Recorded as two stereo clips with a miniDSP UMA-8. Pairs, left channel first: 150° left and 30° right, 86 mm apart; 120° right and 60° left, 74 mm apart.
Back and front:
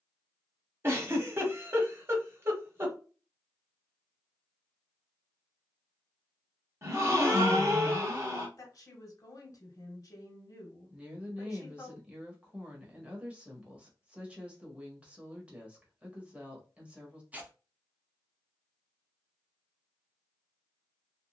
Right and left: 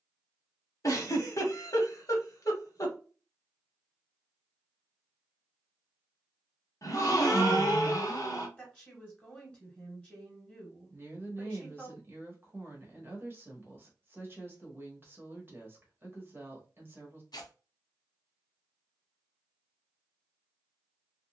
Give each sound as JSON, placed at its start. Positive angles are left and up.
{"t": 0.8, "sound": "a giggle", "azimuth_deg": -85, "distance_m": 1.0}
{"t": 6.8, "sound": "a gasp", "azimuth_deg": -85, "distance_m": 1.0}
{"t": 8.6, "sound": "a woman speaking", "azimuth_deg": 155, "distance_m": 1.4}
{"t": 10.9, "sound": "a woman speaking", "azimuth_deg": 35, "distance_m": 1.1}
{"t": 17.3, "sound": "tearing paper", "azimuth_deg": -100, "distance_m": 0.7}